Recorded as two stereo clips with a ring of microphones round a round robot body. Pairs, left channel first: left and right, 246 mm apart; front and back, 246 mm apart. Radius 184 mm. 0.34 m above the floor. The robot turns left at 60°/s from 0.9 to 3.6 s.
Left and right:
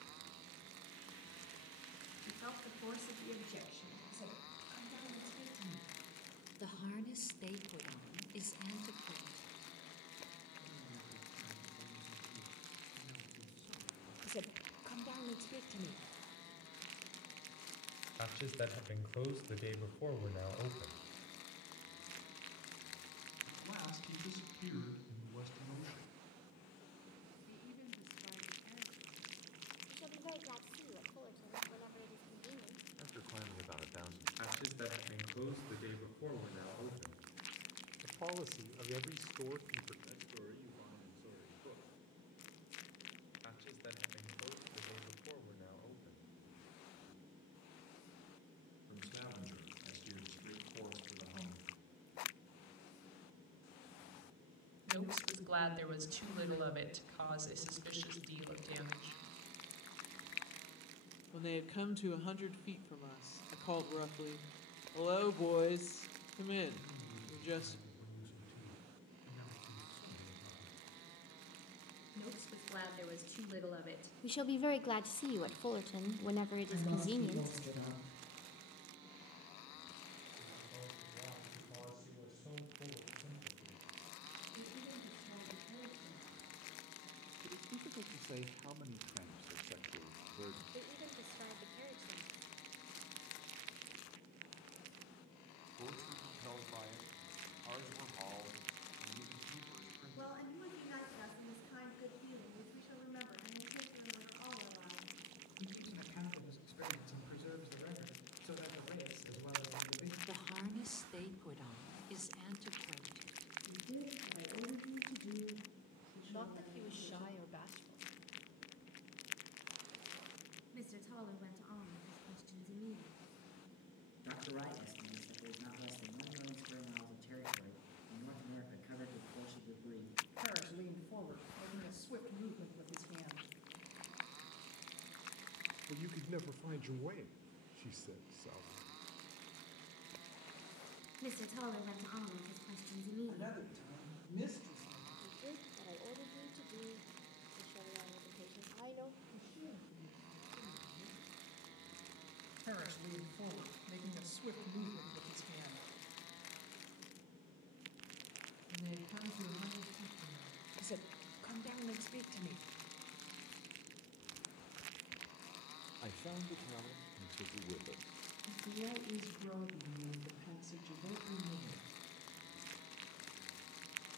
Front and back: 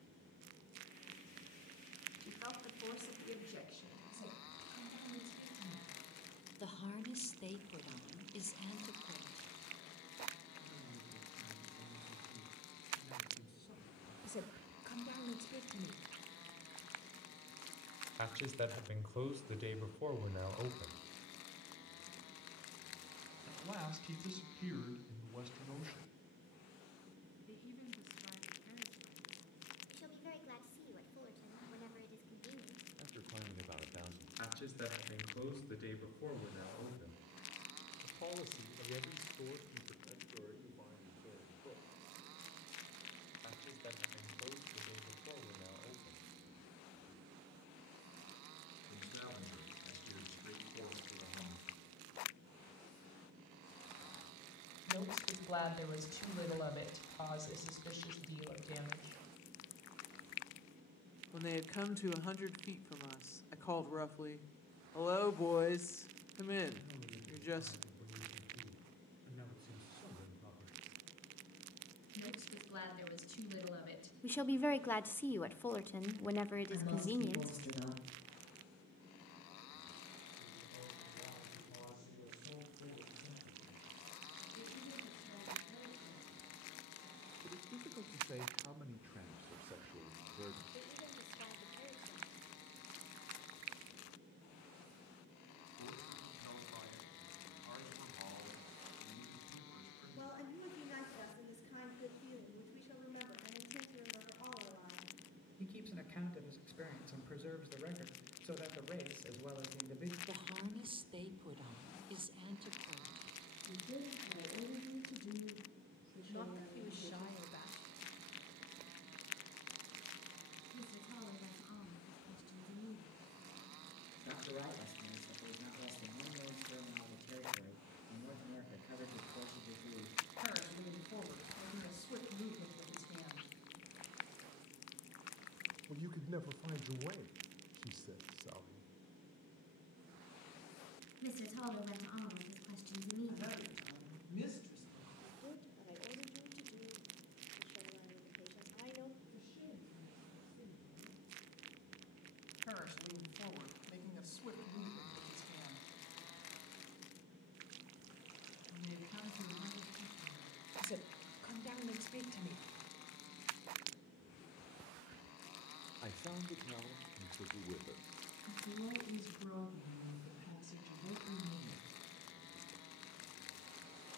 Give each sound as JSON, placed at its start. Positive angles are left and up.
{"t": 2.2, "sound": "a woman speaking", "azimuth_deg": 115, "distance_m": 5.0}
{"t": 4.1, "sound": "a woman speaking", "azimuth_deg": -5, "distance_m": 6.5}
{"t": 6.6, "sound": "a woman speaking", "azimuth_deg": 55, "distance_m": 1.5}
{"t": 10.6, "sound": "a man speaking", "azimuth_deg": 50, "distance_m": 4.5}
{"t": 14.2, "sound": "a woman speaking", "azimuth_deg": 30, "distance_m": 1.4}
{"t": 18.2, "sound": "a man speaking", "azimuth_deg": 125, "distance_m": 1.3}
{"t": 23.4, "sound": "a man speaking", "azimuth_deg": 95, "distance_m": 2.5}
{"t": 27.5, "sound": "a woman speaking", "azimuth_deg": 40, "distance_m": 3.0}
{"t": 29.9, "sound": "a woman speaking", "azimuth_deg": 25, "distance_m": 1.9}
{"t": 33.0, "sound": "a man speaking", "azimuth_deg": 175, "distance_m": 0.9}
{"t": 34.4, "sound": "a man speaking", "azimuth_deg": 50, "distance_m": 4.5}
{"t": 38.0, "sound": "a man speaking", "azimuth_deg": -20, "distance_m": 1.1}
{"t": 40.0, "sound": "a man speaking", "azimuth_deg": -75, "distance_m": 1.5}
{"t": 43.4, "sound": "a man speaking", "azimuth_deg": 60, "distance_m": 2.5}
{"t": 48.9, "sound": "a man speaking", "azimuth_deg": 35, "distance_m": 5.5}
{"t": 54.9, "sound": "a woman speaking", "azimuth_deg": -75, "distance_m": 1.8}
{"t": 61.3, "sound": "a woman speaking", "azimuth_deg": 65, "distance_m": 0.9}
{"t": 66.8, "sound": "a man speaking", "azimuth_deg": 75, "distance_m": 6.5}
{"t": 72.2, "sound": "a woman speaking", "azimuth_deg": 10, "distance_m": 5.0}
{"t": 74.2, "sound": "a woman speaking", "azimuth_deg": 70, "distance_m": 0.9}
{"t": 76.7, "sound": "a woman speaking", "azimuth_deg": 40, "distance_m": 9.0}
{"t": 80.4, "sound": "a man speaking", "azimuth_deg": 0, "distance_m": 7.5}
{"t": 84.5, "sound": "a woman speaking", "azimuth_deg": 30, "distance_m": 8.5}
{"t": 87.4, "sound": "a man speaking", "azimuth_deg": -105, "distance_m": 0.9}
{"t": 90.7, "sound": "a woman speaking", "azimuth_deg": -55, "distance_m": 1.2}
{"t": 95.8, "sound": "a man speaking", "azimuth_deg": -10, "distance_m": 3.0}
{"t": 100.2, "sound": "a woman speaking", "azimuth_deg": 65, "distance_m": 7.0}
{"t": 105.6, "sound": "a man speaking", "azimuth_deg": 85, "distance_m": 5.5}
{"t": 110.3, "sound": "a woman speaking", "azimuth_deg": 175, "distance_m": 1.0}
{"t": 113.7, "sound": "a woman speaking", "azimuth_deg": 50, "distance_m": 7.0}
{"t": 116.3, "sound": "a woman speaking", "azimuth_deg": 35, "distance_m": 2.5}
{"t": 120.7, "sound": "a woman speaking", "azimuth_deg": 10, "distance_m": 4.5}
{"t": 124.2, "sound": "a man speaking", "azimuth_deg": 50, "distance_m": 6.0}
{"t": 130.4, "sound": "a woman speaking", "azimuth_deg": 45, "distance_m": 3.0}
{"t": 135.9, "sound": "a man speaking", "azimuth_deg": -115, "distance_m": 1.0}
{"t": 141.2, "sound": "a woman speaking", "azimuth_deg": 10, "distance_m": 5.0}
{"t": 143.3, "sound": "a woman speaking", "azimuth_deg": 15, "distance_m": 10.0}
{"t": 145.2, "sound": "a woman speaking", "azimuth_deg": -35, "distance_m": 1.5}
{"t": 149.2, "sound": "a woman speaking", "azimuth_deg": 25, "distance_m": 7.0}
{"t": 152.7, "sound": "a woman speaking", "azimuth_deg": -50, "distance_m": 2.0}
{"t": 158.7, "sound": "a woman speaking", "azimuth_deg": -15, "distance_m": 3.5}
{"t": 160.8, "sound": "a woman speaking", "azimuth_deg": 45, "distance_m": 1.9}
{"t": 166.0, "sound": "a man speaking", "azimuth_deg": 60, "distance_m": 1.0}
{"t": 168.5, "sound": "a woman speaking", "azimuth_deg": 15, "distance_m": 6.0}